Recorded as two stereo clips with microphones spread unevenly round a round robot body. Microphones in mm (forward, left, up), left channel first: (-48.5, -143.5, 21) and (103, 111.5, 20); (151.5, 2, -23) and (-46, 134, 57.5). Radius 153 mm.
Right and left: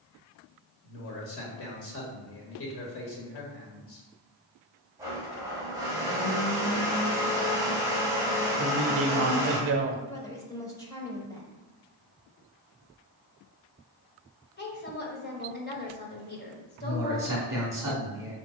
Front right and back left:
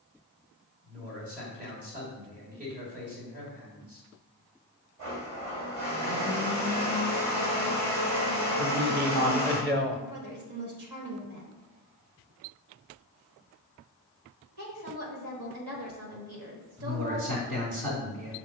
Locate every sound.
0.8 s a man speaking: 145° right, 2.0 m
5.0 s a blender: 140° left, 2.5 m
8.6 s a woman speaking: 95° left, 1.2 m
10.0 s a woman speaking: 160° left, 1.5 m
14.6 s a woman speaking: 170° right, 1.8 m
16.8 s a man speaking: 140° left, 3 m